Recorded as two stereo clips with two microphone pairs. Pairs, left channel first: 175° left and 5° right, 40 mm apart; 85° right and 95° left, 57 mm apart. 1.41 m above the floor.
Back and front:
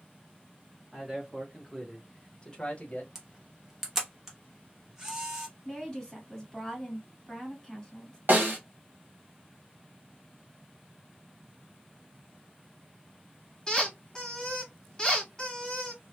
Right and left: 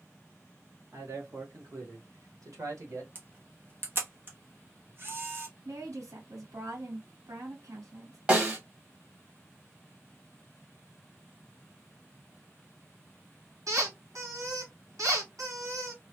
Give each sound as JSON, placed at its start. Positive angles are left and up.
{"t": 0.9, "sound": "a man speaking", "azimuth_deg": 65, "distance_m": 1.6}
{"t": 3.1, "sound": "a camera shutter", "azimuth_deg": 65, "distance_m": 0.9}
{"t": 5.7, "sound": "a woman speaking", "azimuth_deg": 85, "distance_m": 2.0}
{"t": 8.3, "sound": "a snare drum", "azimuth_deg": 30, "distance_m": 1.2}
{"t": 13.7, "sound": "a squeak", "azimuth_deg": 100, "distance_m": 1.5}